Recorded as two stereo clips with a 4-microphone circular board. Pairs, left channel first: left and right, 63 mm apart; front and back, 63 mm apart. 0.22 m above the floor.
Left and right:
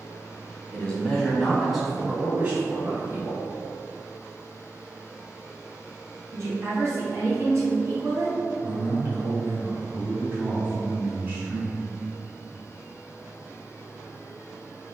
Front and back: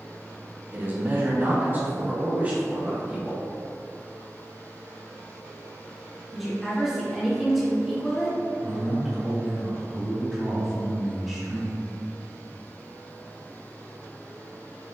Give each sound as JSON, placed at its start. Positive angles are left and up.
{"t": 0.7, "sound": "a man speaking", "azimuth_deg": 150, "distance_m": 1.4}
{"t": 6.3, "sound": "a woman speaking", "azimuth_deg": -90, "distance_m": 1.6}
{"t": 8.6, "sound": "a man speaking", "azimuth_deg": -100, "distance_m": 1.8}